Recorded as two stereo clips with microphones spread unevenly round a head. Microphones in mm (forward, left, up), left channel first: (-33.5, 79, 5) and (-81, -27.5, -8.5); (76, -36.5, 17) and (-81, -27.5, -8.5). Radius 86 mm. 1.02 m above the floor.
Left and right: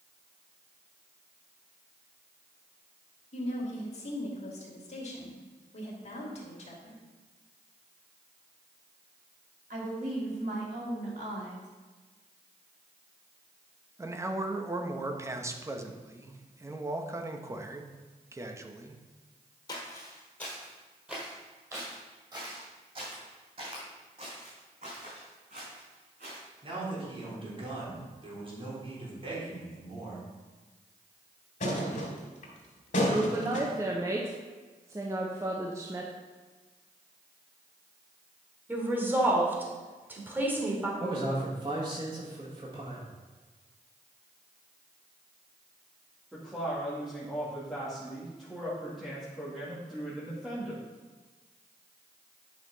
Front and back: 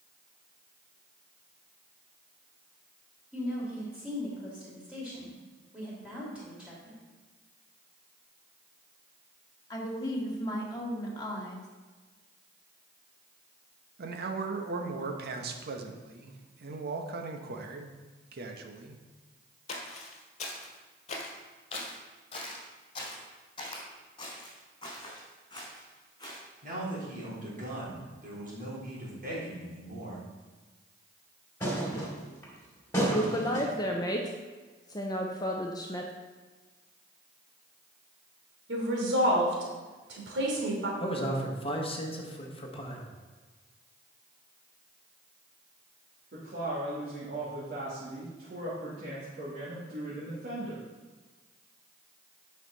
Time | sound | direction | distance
3.3 | a woman speaking | 95° left | 2.5 m
9.7 | a woman speaking | 70° right | 2.0 m
14.0 | a man speaking | 175° right | 1.0 m
19.7 | footsteps | 20° left | 1.4 m
26.6 | a man speaking | 150° right | 3.5 m
31.6 | a thud | 70° left | 2.5 m
33.1 | a woman speaking | 70° right | 0.7 m
38.7 | a woman speaking | 170° left | 2.5 m
41.0 | a man speaking | 60° right | 1.5 m
46.3 | a woman speaking | 160° left | 2 m